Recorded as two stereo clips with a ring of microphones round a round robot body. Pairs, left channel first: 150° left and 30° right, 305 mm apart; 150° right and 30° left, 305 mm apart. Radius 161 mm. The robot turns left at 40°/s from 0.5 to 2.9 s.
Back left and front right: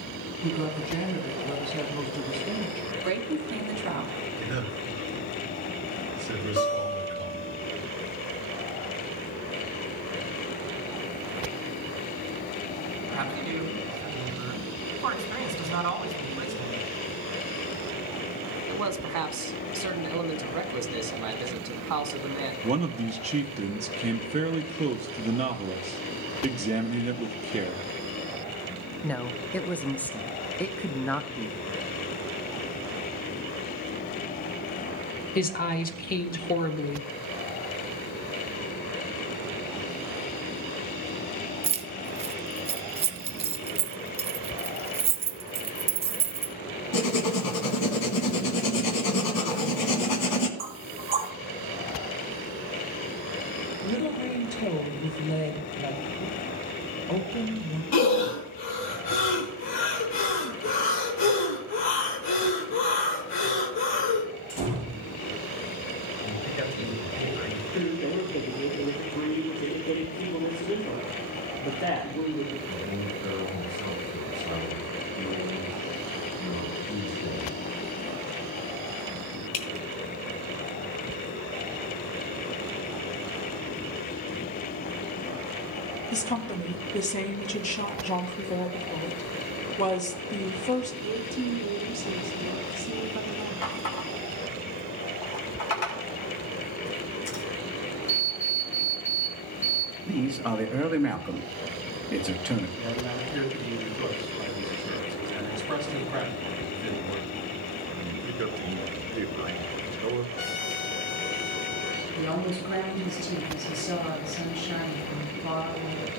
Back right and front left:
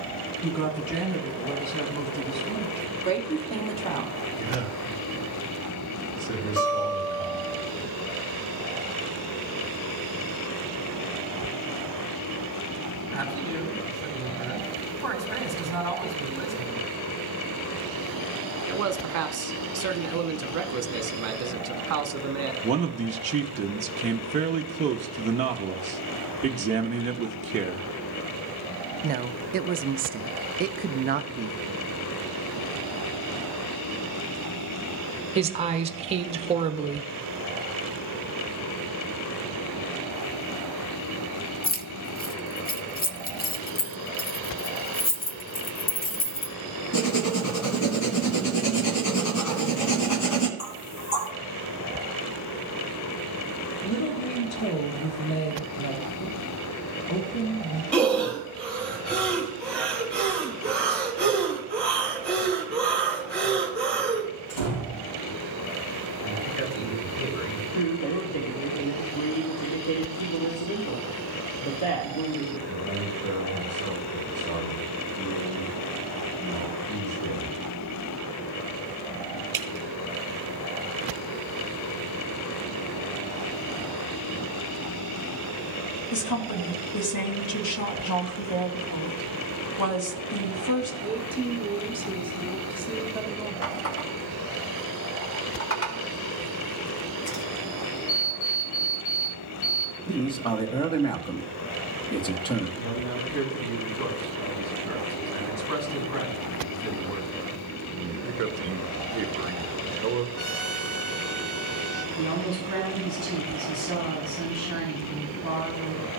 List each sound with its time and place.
0.4 s a woman speaking: 40° right, 6 m; by 2.9 s 135° right, 6 m
3.0 s a woman speaking: 80° right, 1.9 m
4.4 s a man speaking: 85° right, 2.0 m
6.6 s a guitar: 160° right, 2.0 m
13.1 s a man speaking: 70° right, 3 m
18.7 s a man speaking: 5° right, 1.1 m
22.6 s a man speaking: 5° left, 0.6 m
29.0 s a woman speaking: 70° left, 0.5 m
35.4 s a woman speaking: 95° left, 0.9 m
41.6 s keys jangling: 95° right, 0.7 m
46.9 s writing: 175° left, 1.4 m
50.6 s knocking: 100° right, 2.5 m
53.8 s a woman speaking: 175° left, 1.4 m
57.9 s breathing: 125° left, 2.5 m
64.5 s a door slam: 145° right, 6 m
66.2 s a man speaking: 170° right, 5 m
67.7 s a man speaking: 160° right, 2.5 m
72.7 s a man speaking: 165° right, 6 m
79.5 s dripping: 110° left, 1.7 m
86.1 s a woman speaking: 145° right, 1.5 m
91.0 s a woman speaking: 55° right, 2.0 m
93.6 s a running tap: 160° left, 2.5 m
98.1 s an alarm clock: 145° right, 2.5 m
100.1 s a man speaking: 110° right, 1.1 m
102.8 s a man speaking: 120° right, 6.5 m
108.0 s a man speaking: 5° right, 0.8 m
110.4 s a trumpet: 135° left, 3 m
112.2 s a woman speaking: 160° right, 6 m